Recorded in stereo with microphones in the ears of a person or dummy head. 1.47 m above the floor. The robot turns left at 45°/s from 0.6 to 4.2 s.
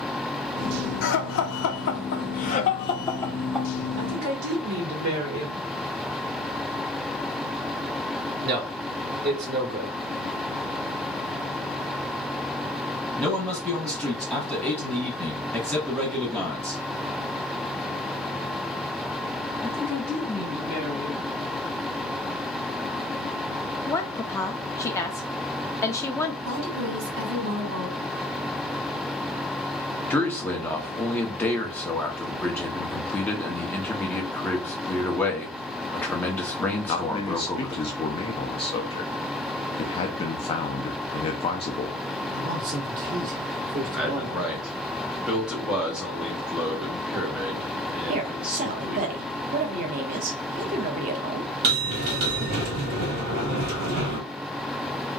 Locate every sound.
1.0 s laughter: 65° left (ahead or behind), 0.6 m; by 3.7 s 10° right (ahead or behind), 0.6 m
4.0 s a woman speaking: 85° right, 1.6 m; by 5.7 s 80° right, 1.6 m
8.4 s a man speaking: 55° right (ahead or behind), 1.2 m
13.2 s a man speaking: 10° right (ahead or behind), 0.9 m
19.6 s a woman speaking: centre (ahead or behind), 1.9 m
23.9 s a woman speaking: 20° left (ahead or behind), 0.6 m
26.4 s a woman speaking: 75° right (ahead or behind), 2.0 m
30.1 s a man speaking: 15° left (ahead or behind), 0.7 m
36.9 s a man speaking: 30° left (ahead or behind), 0.5 m
42.3 s a man speaking: 50° right (ahead or behind), 1.2 m
43.9 s a man speaking: centre (ahead or behind), 1.0 m
48.1 s a woman speaking: 45° right (ahead or behind), 0.8 m
51.6 s a bell: 60° right (ahead or behind), 1.5 m